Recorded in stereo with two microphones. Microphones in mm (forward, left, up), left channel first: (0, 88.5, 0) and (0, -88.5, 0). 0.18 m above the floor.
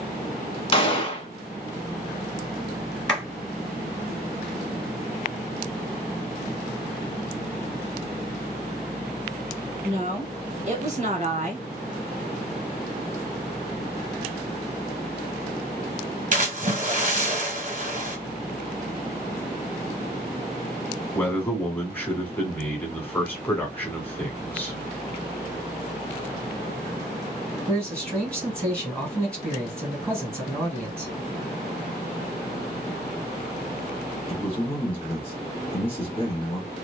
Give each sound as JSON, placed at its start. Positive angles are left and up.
{"t": 0.7, "sound": "a gunshot", "side_deg": 30, "distance_m": 0.8}
{"t": 3.1, "sound": "a clap", "side_deg": 5, "distance_m": 1.7}
{"t": 9.8, "sound": "a woman speaking", "side_deg": -45, "distance_m": 1.3}
{"t": 16.3, "sound": "a splash", "side_deg": -45, "distance_m": 1.3}
{"t": 21.1, "sound": "a man speaking", "side_deg": 10, "distance_m": 1.4}
{"t": 27.7, "sound": "a man speaking", "side_deg": 5, "distance_m": 2.0}
{"t": 34.3, "sound": "a man speaking", "side_deg": 35, "distance_m": 1.4}